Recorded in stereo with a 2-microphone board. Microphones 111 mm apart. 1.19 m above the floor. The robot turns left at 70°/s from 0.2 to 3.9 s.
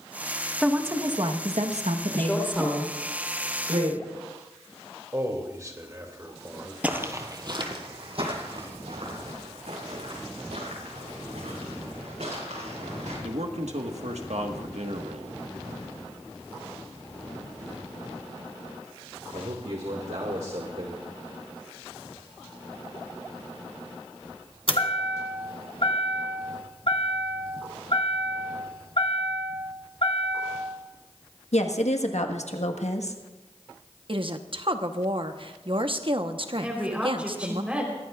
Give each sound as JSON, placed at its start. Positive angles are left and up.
{"t": 0.6, "sound": "a woman speaking", "azimuth_deg": -5, "distance_m": 1.1}
{"t": 2.1, "sound": "a woman speaking", "side_deg": 25, "distance_m": 3.5}
{"t": 5.1, "sound": "a man speaking", "side_deg": -30, "distance_m": 2.5}
{"t": 6.8, "sound": "footsteps", "side_deg": -15, "distance_m": 1.3}
{"t": 13.2, "sound": "a man speaking", "side_deg": -80, "distance_m": 1.4}
{"t": 19.3, "sound": "a man speaking", "side_deg": -75, "distance_m": 1.9}
{"t": 24.7, "sound": "a chime", "side_deg": 55, "distance_m": 1.6}
{"t": 31.5, "sound": "a woman speaking", "side_deg": 85, "distance_m": 1.4}
{"t": 34.1, "sound": "a woman speaking", "side_deg": -50, "distance_m": 0.9}
{"t": 36.6, "sound": "a woman speaking", "side_deg": -10, "distance_m": 3.5}